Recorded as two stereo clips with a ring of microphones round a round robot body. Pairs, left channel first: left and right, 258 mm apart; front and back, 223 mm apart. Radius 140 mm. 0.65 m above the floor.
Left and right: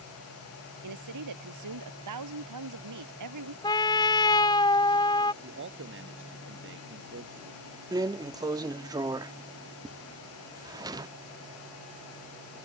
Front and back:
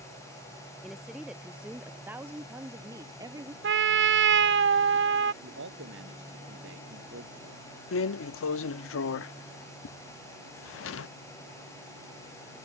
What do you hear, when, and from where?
0.8 s a woman speaking: 90° right; by 3.5 s 105° right
3.6 s a trumpet: 160° left
5.4 s a man speaking: 135° right
7.9 s a drawer: 15° right